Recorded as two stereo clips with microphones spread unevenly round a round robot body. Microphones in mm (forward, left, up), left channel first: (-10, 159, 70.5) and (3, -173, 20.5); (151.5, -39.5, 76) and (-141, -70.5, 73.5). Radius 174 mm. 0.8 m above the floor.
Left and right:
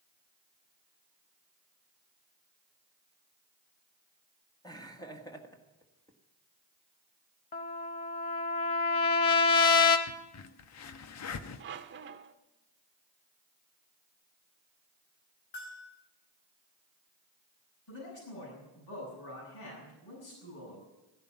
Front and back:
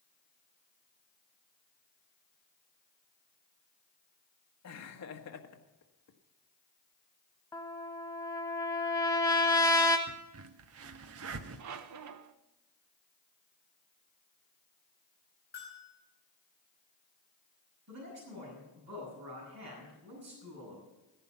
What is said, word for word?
So the next morning, both were on hand when school opened.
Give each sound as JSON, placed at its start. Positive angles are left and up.
{"t": 4.6, "sound": "laughter", "azimuth_deg": 10, "distance_m": 1.6}
{"t": 7.5, "sound": "a trumpet", "azimuth_deg": 80, "distance_m": 0.7}
{"t": 10.1, "sound": "a crack", "azimuth_deg": 140, "distance_m": 0.7}
{"t": 11.6, "sound": "a squeak", "azimuth_deg": -150, "distance_m": 0.6}
{"t": 15.5, "sound": "a bell", "azimuth_deg": 70, "distance_m": 5.0}
{"t": 17.9, "sound": "a man speaking", "azimuth_deg": 125, "distance_m": 7.5}